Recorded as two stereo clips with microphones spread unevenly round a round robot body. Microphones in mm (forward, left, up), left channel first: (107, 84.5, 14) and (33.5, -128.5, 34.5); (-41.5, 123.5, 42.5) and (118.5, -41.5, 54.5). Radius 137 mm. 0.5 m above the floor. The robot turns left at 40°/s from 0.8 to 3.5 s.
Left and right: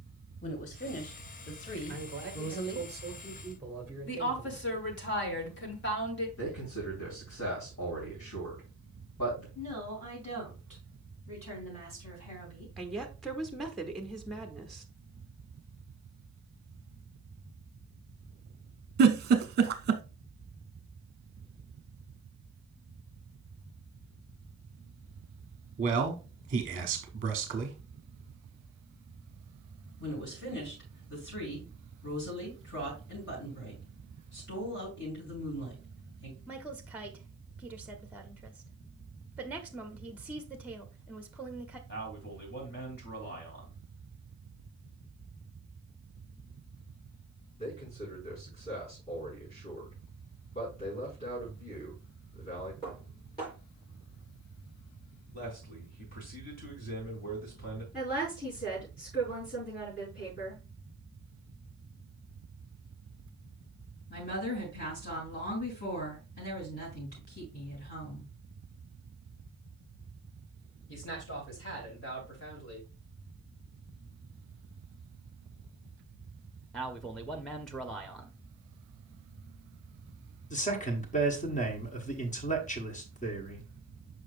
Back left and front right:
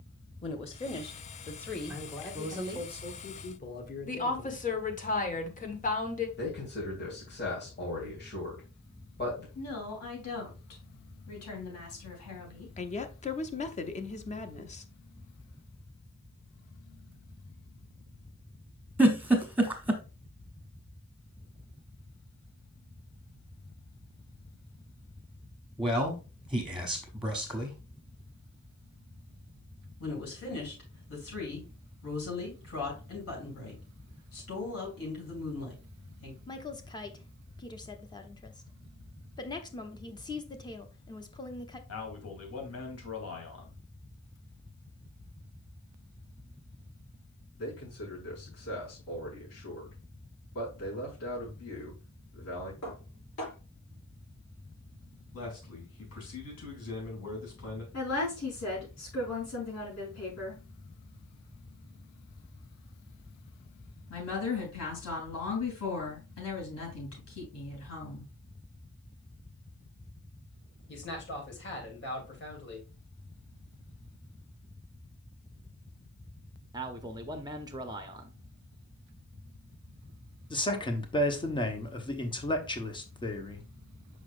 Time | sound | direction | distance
0.4 | a woman speaking | 90° left | 1.1 m
1.9 | a man speaking | 130° right | 1.3 m
4.0 | a woman speaking | 90° left | 1.7 m
6.4 | a man speaking | 95° left | 3.5 m
9.6 | a woman speaking | 135° left | 3.5 m
12.8 | a woman speaking | 150° left | 0.8 m
19.0 | a giggle | 130° right | 0.9 m
25.8 | a man speaking | 135° right | 1.1 m
30.0 | a woman speaking | 120° left | 5 m
36.5 | a woman speaking | 165° left | 1.0 m
41.9 | a man speaking | 120° left | 2.5 m
47.6 | a man speaking | 135° left | 5.5 m
52.8 | dishes clattering | 145° left | 5 m
55.3 | a man speaking | 130° left | 4.5 m
57.9 | a woman speaking | 130° left | 5 m
64.1 | a woman speaking | 130° left | 5.5 m
70.9 | a man speaking | 100° left | 3.5 m
76.7 | a man speaking | straight ahead | 0.9 m
80.5 | a man speaking | 85° left | 1.3 m